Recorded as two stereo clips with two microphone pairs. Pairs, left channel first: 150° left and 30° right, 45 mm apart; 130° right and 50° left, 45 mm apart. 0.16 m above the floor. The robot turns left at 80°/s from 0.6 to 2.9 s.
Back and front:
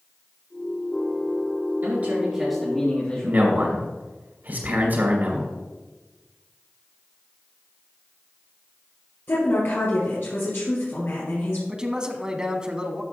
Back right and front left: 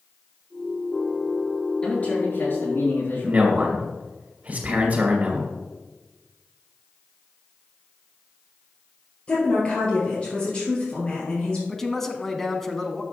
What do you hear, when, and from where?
1.8 s a man speaking: 65° right, 3 m; by 3.6 s 150° right, 3 m
3.2 s a man speaking: straight ahead, 2.5 m
9.3 s a woman speaking: 170° left, 3 m
11.7 s a man speaking: 60° right, 1.1 m